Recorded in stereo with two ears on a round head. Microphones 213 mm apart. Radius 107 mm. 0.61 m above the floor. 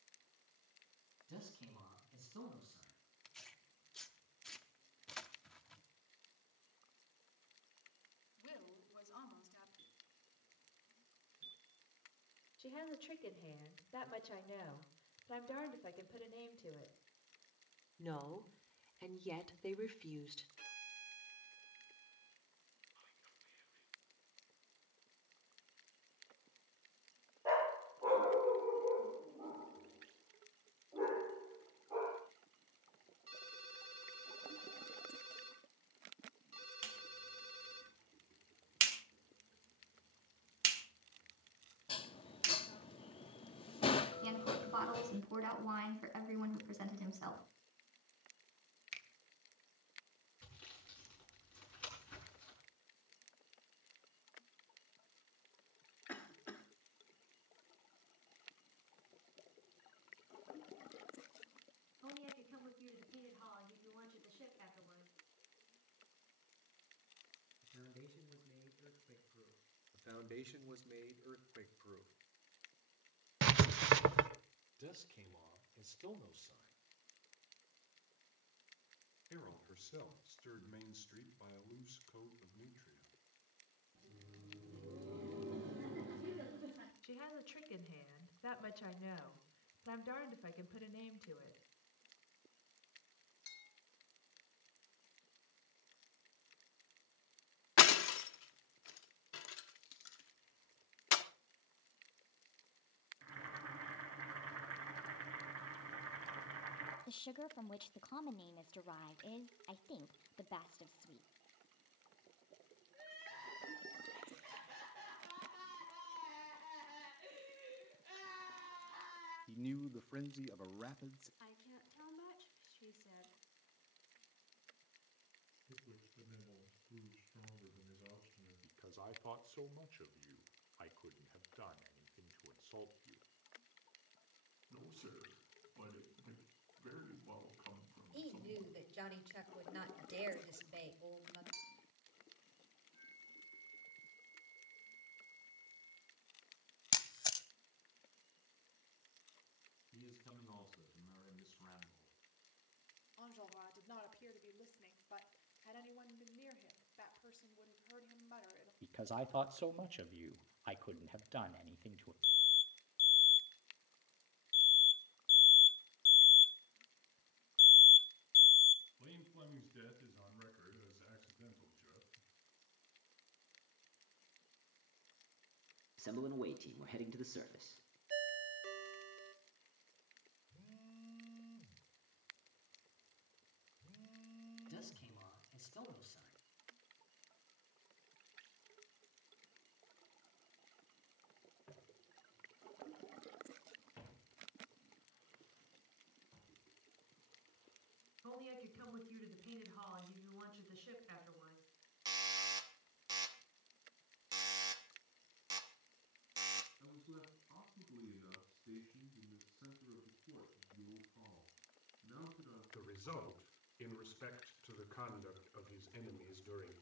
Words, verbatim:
Dusk came on, and still no sign. Will was almost happy. She has a trick in hand, that much I know, but I'm darned if I can put a name to it. No, and yet they refused. Bottles and poured out wine for everyone who presented himself. Only I could come with you to the painted hall and give you lunch at the ship afterward. The foundation was made earthquake-proof. The foundation was made earthquake-proof. Dusk came on, and still no sign. Carol herself stirred Main Street by a loose coat of nutria. She has a trick in hand, that much I know, but I'm darned if I can put a name to it. The sugar from which the common name is derived is, I think, the best of sweet. He knew the frenzy of a rapid... I can't tell much, she said. Hitler's benevolence proved stronger than his obstinacy. Because I thought so much of you, I couldn't have done anything to insult you. No, sir, but it might very well come from He someone. Knew that Johnny Chuck would not dare disobey old Mother... He is coming also to marry Miss Ramble. Enjolras did not appear to be listening, but had anyone been near him, that person would have heard him mutter in a... Because I thought so much of you, I couldn't have done anything to... William Fleming's death is on record as accidental, Jeff. Assemble an away team. We're heading to the surface. Dusk came on, and still no sign. If only I could come with you to the painted hall and give you lunch at the ship afterward. I was left awkwardly enough stationed in the center of the court of the old hall, mounted on... The result, in respect to the conduct of his enemies during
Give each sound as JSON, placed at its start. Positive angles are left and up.
{"t": 1.3, "sound": "a man speaking", "side_deg": -80, "distance_m": 5.0}
{"t": 3.2, "sound": "tearing paper", "side_deg": 0, "distance_m": 0.9}
{"t": 8.4, "sound": "a woman speaking", "side_deg": 65, "distance_m": 3.0}
{"t": 9.8, "sound": "a bell", "side_deg": -60, "distance_m": 7.5}
{"t": 12.6, "sound": "a woman speaking", "side_deg": 20, "distance_m": 3.0}
{"t": 18.0, "sound": "a woman speaking", "side_deg": 5, "distance_m": 1.3}
{"t": 20.6, "sound": "a violin", "side_deg": -35, "distance_m": 2.0}
{"t": 22.9, "sound": "whispering", "side_deg": -50, "distance_m": 3.0}
{"t": 27.4, "sound": "a dog barking", "side_deg": -15, "distance_m": 3.5}
{"t": 33.3, "sound": "a ringtone", "side_deg": -25, "distance_m": 5.5}
{"t": 36.8, "sound": "a clap", "side_deg": -60, "distance_m": 2.0}
{"t": 41.9, "sound": "dishes clattering", "side_deg": 20, "distance_m": 0.5}
{"t": 44.2, "sound": "a woman speaking", "side_deg": -75, "distance_m": 5.0}
{"t": 48.9, "sound": "a finger snap", "side_deg": -30, "distance_m": 1.1}
{"t": 50.4, "sound": "sawing", "side_deg": 5, "distance_m": 6.0}
{"t": 56.1, "sound": "a cough", "side_deg": 10, "distance_m": 1.5}
{"t": 62.0, "sound": "a woman speaking", "side_deg": -60, "distance_m": 6.5}
{"t": 67.6, "sound": "a man speaking", "side_deg": -45, "distance_m": 5.5}
{"t": 69.9, "sound": "a man speaking", "side_deg": -45, "distance_m": 1.6}
{"t": 73.4, "sound": "writing", "side_deg": -50, "distance_m": 0.6}
{"t": 74.8, "sound": "a man speaking", "side_deg": -35, "distance_m": 1.9}
{"t": 79.3, "sound": "a man speaking", "side_deg": 45, "distance_m": 3.0}
{"t": 84.0, "sound": "laughter", "side_deg": -50, "distance_m": 2.0}
{"t": 87.0, "sound": "a woman speaking", "side_deg": 65, "distance_m": 2.0}
{"t": 93.5, "sound": "a bell", "side_deg": 50, "distance_m": 1.5}
{"t": 97.8, "sound": "breaking glass", "side_deg": 55, "distance_m": 0.6}
{"t": 103.2, "sound": "boiling", "side_deg": -70, "distance_m": 3.0}
{"t": 107.1, "sound": "a woman speaking", "side_deg": 20, "distance_m": 0.6}
{"t": 112.9, "sound": "crying", "side_deg": -45, "distance_m": 9.5}
{"t": 119.5, "sound": "a man speaking", "side_deg": 0, "distance_m": 0.5}
{"t": 121.4, "sound": "a woman speaking", "side_deg": 55, "distance_m": 2.5}
{"t": 125.7, "sound": "a man speaking", "side_deg": -40, "distance_m": 6.5}
{"t": 128.6, "sound": "a man speaking", "side_deg": -55, "distance_m": 1.3}
{"t": 134.7, "sound": "a man speaking", "side_deg": -80, "distance_m": 6.0}
{"t": 138.1, "sound": "a woman speaking", "side_deg": -50, "distance_m": 2.5}
{"t": 141.5, "sound": "a bell", "side_deg": -80, "distance_m": 3.5}
{"t": 142.9, "sound": "a flute", "side_deg": -30, "distance_m": 5.5}
{"t": 146.9, "sound": "a camera shutter", "side_deg": 15, "distance_m": 0.5}
{"t": 149.9, "sound": "a man speaking", "side_deg": 20, "distance_m": 5.5}
{"t": 153.2, "sound": "a woman speaking", "side_deg": 35, "distance_m": 1.9}
{"t": 158.8, "sound": "a man speaking", "side_deg": -30, "distance_m": 0.9}
{"t": 162.2, "sound": "an alarm", "side_deg": 40, "distance_m": 0.8}
{"t": 169.0, "sound": "a man speaking", "side_deg": -45, "distance_m": 4.5}
{"t": 176.0, "sound": "a man speaking", "side_deg": -50, "distance_m": 1.1}
{"t": 178.1, "sound": "a ringtone", "side_deg": -50, "distance_m": 1.1}
{"t": 180.5, "sound": "a phone buzzing", "side_deg": -25, "distance_m": 1.6}
{"t": 184.7, "sound": "a man speaking", "side_deg": 35, "distance_m": 4.0}
{"t": 191.7, "sound": "footsteps", "side_deg": 5, "distance_m": 4.5}
{"t": 198.2, "sound": "a woman speaking", "side_deg": -65, "distance_m": 6.0}
{"t": 202.1, "sound": "a doorbell", "side_deg": -15, "distance_m": 1.0}
{"t": 206.8, "sound": "a man speaking", "side_deg": -65, "distance_m": 8.0}
{"t": 212.7, "sound": "a man speaking", "side_deg": 10, "distance_m": 6.0}